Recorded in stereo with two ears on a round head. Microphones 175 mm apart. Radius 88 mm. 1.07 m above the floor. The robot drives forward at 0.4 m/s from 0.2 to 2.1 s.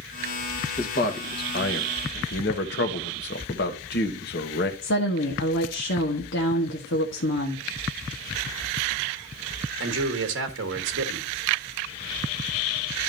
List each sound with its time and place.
0.8 s a man speaking: 45° left (ahead or behind), 1.4 m; by 4.7 s 55° left (ahead or behind), 1.3 m
4.8 s a woman speaking: 65° left (ahead or behind), 1.5 m
9.8 s a man speaking: 60° right (ahead or behind), 1.4 m